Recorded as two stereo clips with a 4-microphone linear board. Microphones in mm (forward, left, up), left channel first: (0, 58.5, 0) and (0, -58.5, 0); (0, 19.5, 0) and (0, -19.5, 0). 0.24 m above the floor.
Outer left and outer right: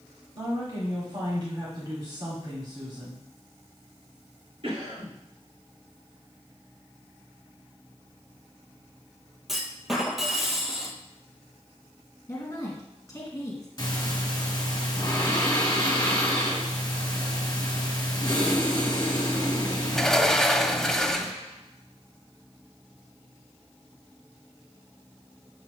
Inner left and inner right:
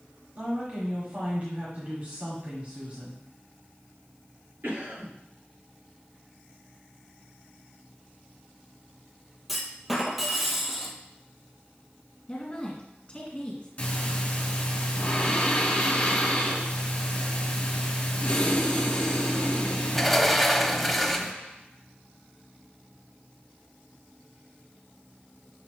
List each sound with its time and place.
0.3 s a woman speaking: 40° right (ahead or behind), 1.8 m
4.6 s a cough: 55° right (ahead or behind), 3.5 m
9.5 s a clunk: 5° right (ahead or behind), 1.4 m
12.3 s a woman speaking: 25° left (ahead or behind), 3 m
13.8 s breathing: 35° left (ahead or behind), 2.0 m
19.9 s a sliding door: 5° left (ahead or behind), 0.6 m